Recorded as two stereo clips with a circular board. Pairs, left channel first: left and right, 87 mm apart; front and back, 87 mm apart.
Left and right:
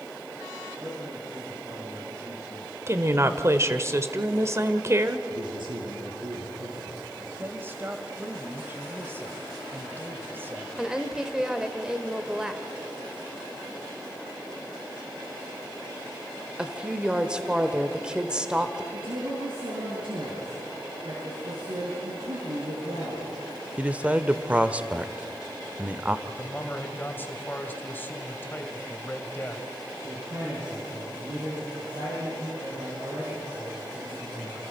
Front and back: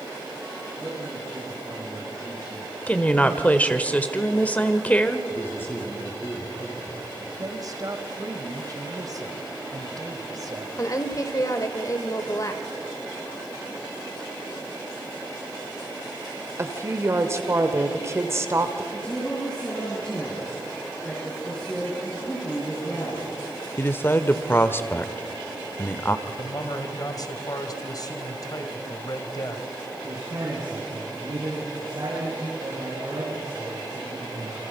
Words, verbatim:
Can you not place your sister in the same care? Then stop pleading to listen and do the same. An unpatriotic and ignoble act. A few yards farther, the kids stopped. He decided to prospect in the op- The mummer had gone so far as to assume the type of the Red Death.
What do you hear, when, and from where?
0.8 s a man speaking: 130° right, 6.5 m; by 2.8 s 145° right, 6 m
2.9 s a woman speaking: 60° right, 1.3 m
5.3 s a man speaking: 65° right, 6.5 m
7.4 s a woman speaking: 150° right, 2 m
10.8 s a woman speaking: 10° right, 1.5 m
16.6 s a woman speaking: 160° right, 1.6 m
18.9 s a woman speaking: 75° right, 6 m
23.8 s a man speaking: 30° right, 0.9 m
26.3 s a man speaking: 30° left, 2.5 m
30.0 s a man speaking: 140° right, 7 m